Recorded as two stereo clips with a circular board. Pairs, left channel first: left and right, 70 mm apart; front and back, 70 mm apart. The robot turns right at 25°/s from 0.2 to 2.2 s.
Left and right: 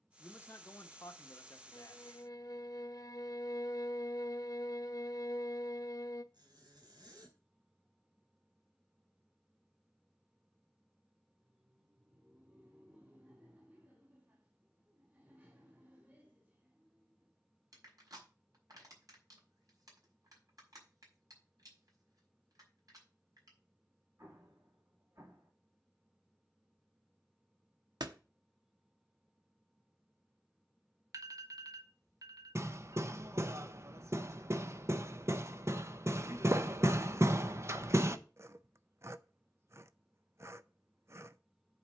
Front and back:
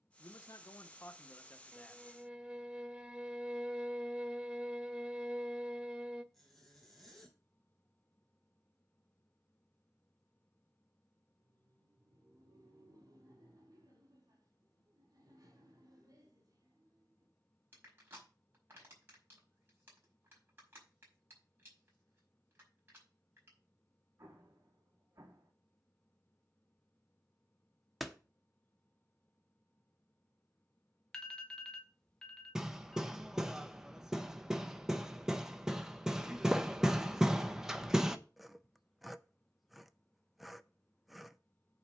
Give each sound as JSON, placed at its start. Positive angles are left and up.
{"t": 0.2, "sound": "a man speaking", "azimuth_deg": 30, "distance_m": 1.0}
{"t": 1.7, "sound": "a violin", "azimuth_deg": 90, "distance_m": 0.8}
{"t": 6.3, "sound": "a zipper", "azimuth_deg": -90, "distance_m": 4.0}
{"t": 11.3, "sound": "laughter", "azimuth_deg": -155, "distance_m": 3.0}
{"t": 17.7, "sound": "crushing", "azimuth_deg": -120, "distance_m": 5.0}
{"t": 24.2, "sound": "an explosion", "azimuth_deg": -135, "distance_m": 2.5}
{"t": 28.0, "sound": "a door slam", "azimuth_deg": -90, "distance_m": 1.0}
{"t": 31.1, "sound": "an alarm", "azimuth_deg": -80, "distance_m": 1.5}
{"t": 32.5, "sound": "hammering", "azimuth_deg": -100, "distance_m": 0.7}
{"t": 38.4, "sound": "sawing", "azimuth_deg": -95, "distance_m": 0.5}